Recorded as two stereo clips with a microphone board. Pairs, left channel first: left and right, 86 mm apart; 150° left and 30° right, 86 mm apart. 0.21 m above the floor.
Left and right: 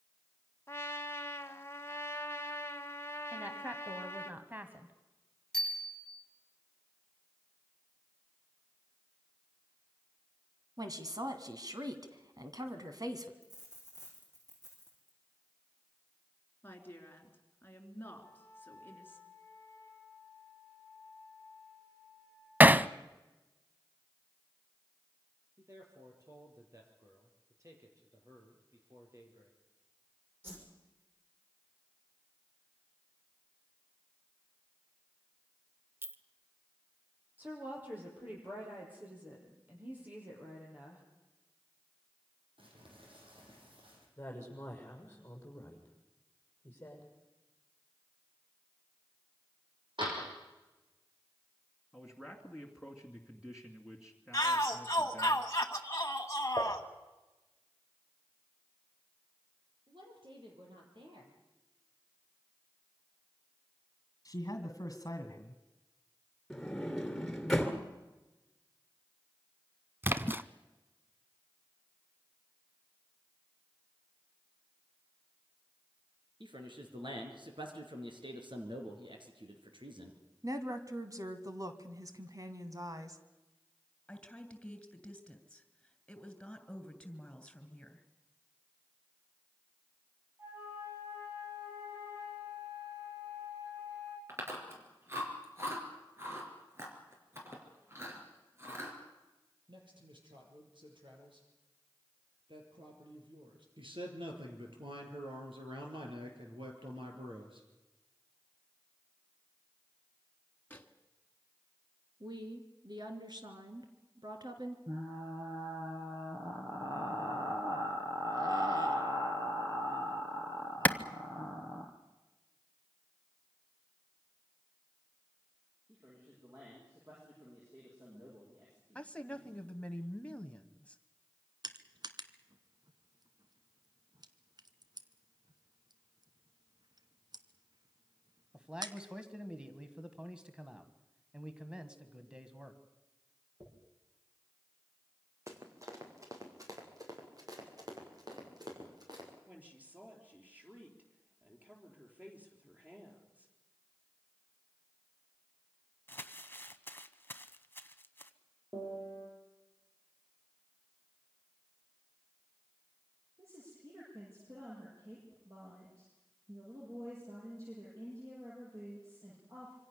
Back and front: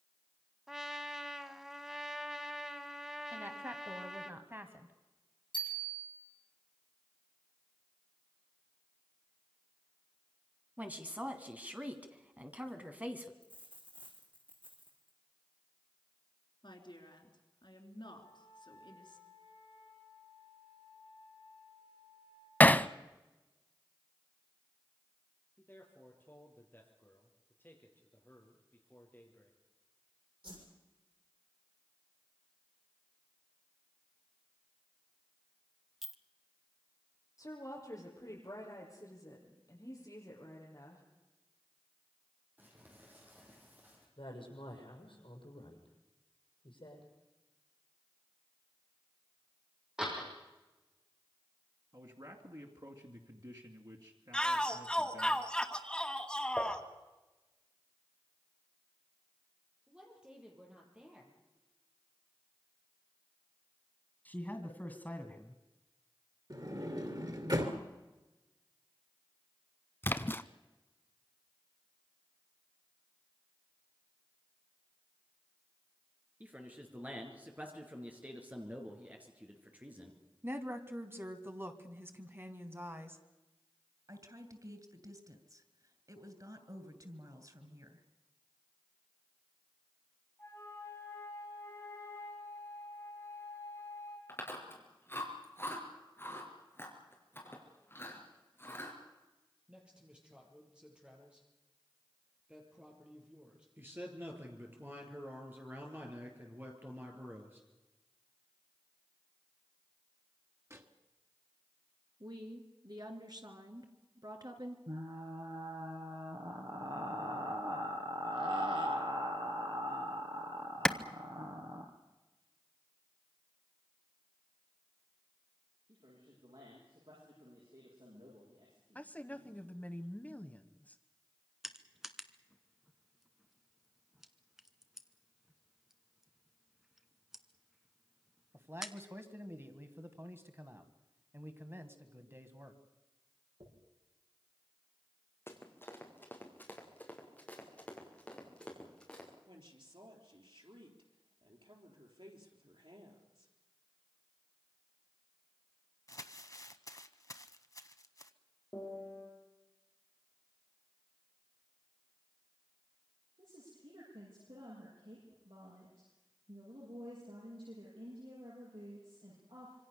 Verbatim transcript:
And that trapdoor was not fastened. When she saw it, she shrieked and covered her face with... My dear aunt, I am not so innocent. He therefore told the deaf girl to take it to the herd before daybreak. Sir Walter's a pretty bright-eyed citizen, and he sees it right enough. That is my house on the right, he said. I was rapidly approaching the condition in which... Ow! Ow! Ow! Ow! Ow! Ow! What if David were not there? She had the first sight of him. He furnishes the land, sequestered from the estate of some noble he executed for treason. Ned Rector observed the look in his companion's eyes. I tried to gauge the distance. It was not over two miles from here. Next to Miss Trotwood, said Traddles. That property of yours. He said nothing, but twined her arms around my neck and wept on my burrows. We, the undersigned, brought up in... He furnishes the land, sequestered from the estate of some noble he executed. I say nothing of the many millions. A flag was hoisted immediately for the ponies to come out, and we commenced a good day's work. When she saw it, she shrieked and covered her face with her hands. Missus Peterkins put on her cape bonnet, and the little boys got into their India rubber boots and off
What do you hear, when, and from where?
0.7 s a trumpet: 55° left, 1.0 m
3.3 s a woman speaking: 55° right, 1.2 m
5.5 s a bicycle bell: 175° left, 6.5 m
10.8 s a woman speaking: 95° right, 2 m
13.4 s a dropped coin: 45° right, 5.5 m
16.6 s a woman speaking: 155° left, 3 m
18.2 s a flute: 150° left, 5.5 m
22.6 s hammering: 150° right, 0.6 m
25.6 s a man speaking: 145° right, 4.5 m
30.4 s a whoosh: 20° right, 7 m
36.0 s a clink: 115° right, 0.8 m
37.4 s a woman speaking: 160° right, 7.5 m
42.6 s crumpling: 100° right, 6 m
44.2 s a woman speaking: 160° left, 7 m
50.0 s a door slam: 110° right, 7 m
51.9 s a man speaking: 5° right, 2 m
54.3 s a shout: 80° left, 1.3 m
56.6 s dishes clattering: 135° right, 5.5 m
59.9 s a woman speaking: 110° right, 6.5 m
64.2 s a man speaking: 90° left, 2 m
66.5 s a sliding door: 5° left, 2.5 m
70.0 s a splash: 150° right, 0.8 m
76.4 s a man speaking: 100° right, 3.5 m
80.4 s a woman speaking: 80° right, 1.8 m
84.1 s a woman speaking: 10° left, 2.5 m
90.4 s a flute: 145° right, 8.5 m
94.3 s chewing: 150° right, 4 m
99.7 s a man speaking: 110° right, 6 m
103.8 s a man speaking: 95° right, 4.5 m
110.7 s a microwave: 20° left, 1.5 m
112.2 s a woman speaking: 65° right, 2.5 m
114.9 s frying: 50° right, 3.5 m
120.8 s a clap: 85° left, 0.7 m
125.9 s a man speaking: 40° right, 8.5 m
128.9 s a woman speaking: 135° left, 0.9 m
131.6 s crushing: 115° right, 1.2 m
138.5 s a man speaking: 25° right, 1.7 m
143.6 s a dropped coin: 45° right, 6.5 m
145.5 s running footsteps: 145° right, 4 m; by 149.3 s 130° right, 6 m
149.5 s a woman speaking: 20° right, 4 m
156.1 s crumpling: 140° left, 0.8 m
158.7 s a piano: 150° right, 6.5 m
163.4 s a woman speaking: 40° right, 8 m